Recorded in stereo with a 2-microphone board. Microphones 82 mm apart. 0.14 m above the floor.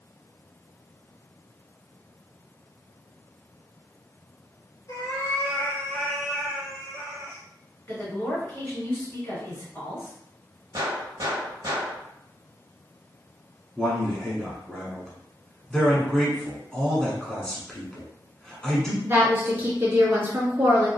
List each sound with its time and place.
4.9 s a cat meowing: 45° left (ahead or behind), 1.8 m; by 7.4 s 30° right (ahead or behind), 1.9 m
7.9 s a woman speaking: 30° left (ahead or behind), 2.0 m
10.7 s a gunshot: 50° right (ahead or behind), 1.5 m
13.8 s a man speaking: 10° left (ahead or behind), 1.1 m
19.0 s a woman speaking: 30° right (ahead or behind), 1.4 m